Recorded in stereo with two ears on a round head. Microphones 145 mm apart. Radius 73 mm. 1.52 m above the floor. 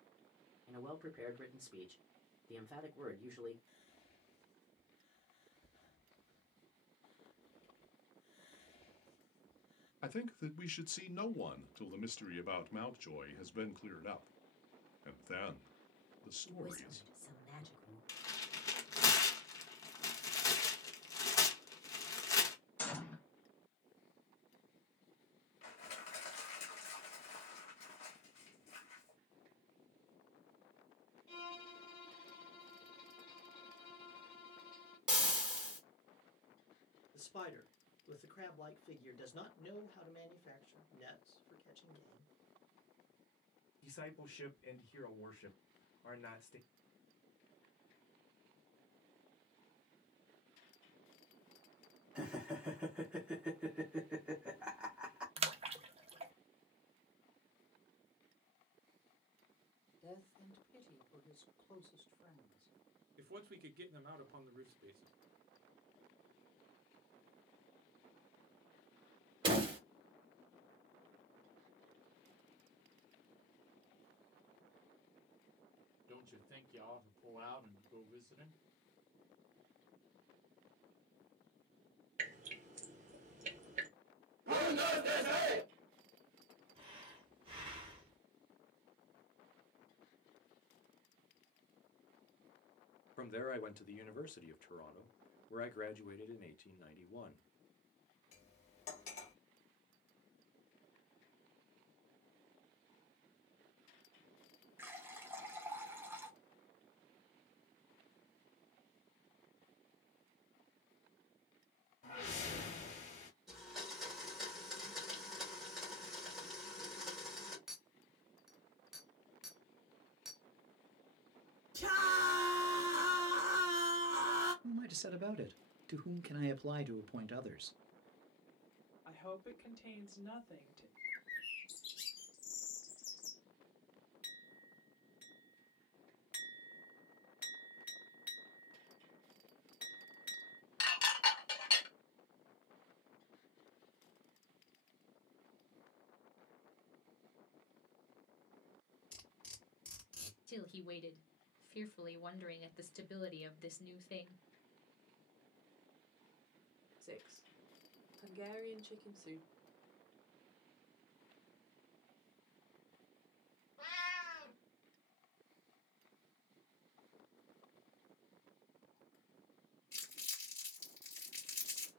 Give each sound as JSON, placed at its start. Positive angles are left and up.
{"t": 0.7, "sound": "a man speaking", "side_deg": -10, "distance_m": 0.9}
{"t": 3.7, "sound": "whispering", "side_deg": 35, "distance_m": 0.9}
{"t": 10.0, "sound": "a man speaking", "side_deg": 50, "distance_m": 0.5}
{"t": 16.4, "sound": "a woman speaking", "side_deg": 25, "distance_m": 1.9}
{"t": 18.1, "sound": "tearing paper", "side_deg": 20, "distance_m": 0.6}
{"t": 22.8, "sound": "a gunshot", "side_deg": 10, "distance_m": 0.5}
{"t": 25.6, "sound": "crushing", "side_deg": 40, "distance_m": 1.3}
{"t": 31.3, "sound": "a violin", "side_deg": 25, "distance_m": 2.0}
{"t": 35.1, "sound": "frying", "side_deg": -5, "distance_m": 1.6}
{"t": 37.1, "sound": "a man speaking", "side_deg": 40, "distance_m": 1.1}
{"t": 43.8, "sound": "a man speaking", "side_deg": 60, "distance_m": 1.0}
{"t": 52.1, "sound": "laughter", "side_deg": -5, "distance_m": 0.9}
{"t": 55.4, "sound": "a splash", "side_deg": -35, "distance_m": 0.6}
{"t": 60.0, "sound": "a woman speaking", "side_deg": 10, "distance_m": 1.8}
{"t": 63.2, "sound": "a man speaking", "side_deg": -60, "distance_m": 0.7}
{"t": 69.4, "sound": "a door slam", "side_deg": -30, "distance_m": 0.8}
{"t": 76.1, "sound": "a man speaking", "side_deg": -20, "distance_m": 1.1}
{"t": 82.2, "sound": "dripping", "side_deg": -45, "distance_m": 0.9}
{"t": 84.5, "sound": "a shout", "side_deg": -60, "distance_m": 0.6}
{"t": 86.8, "sound": "breathing", "side_deg": -30, "distance_m": 0.9}
{"t": 93.2, "sound": "a man speaking", "side_deg": 50, "distance_m": 0.7}
{"t": 98.3, "sound": "cutlery clinking", "side_deg": 40, "distance_m": 1.3}
{"t": 104.8, "sound": "a running tap", "side_deg": -15, "distance_m": 0.6}
{"t": 112.0, "sound": "a whoosh", "side_deg": 40, "distance_m": 1.0}
{"t": 113.5, "sound": "a blender", "side_deg": 0, "distance_m": 1.7}
{"t": 117.7, "sound": "a clink", "side_deg": 0, "distance_m": 0.6}
{"t": 121.7, "sound": "a scream", "side_deg": -15, "distance_m": 1.8}
{"t": 124.6, "sound": "a man speaking", "side_deg": -60, "distance_m": 0.5}
{"t": 129.1, "sound": "a woman speaking", "side_deg": 20, "distance_m": 1.7}
{"t": 131.0, "sound": "a bird", "side_deg": 80, "distance_m": 0.8}
{"t": 134.2, "sound": "a clink", "side_deg": -10, "distance_m": 1.6}
{"t": 140.8, "sound": "dishes clattering", "side_deg": 25, "distance_m": 0.9}
{"t": 149.1, "sound": "cutlery clinking", "side_deg": 10, "distance_m": 1.7}
{"t": 150.5, "sound": "a woman speaking", "side_deg": 60, "distance_m": 1.0}
{"t": 157.0, "sound": "a woman speaking", "side_deg": -25, "distance_m": 0.9}
{"t": 163.8, "sound": "a cat meowing", "side_deg": 30, "distance_m": 1.5}
{"t": 169.9, "sound": "crumpling", "side_deg": 20, "distance_m": 2.0}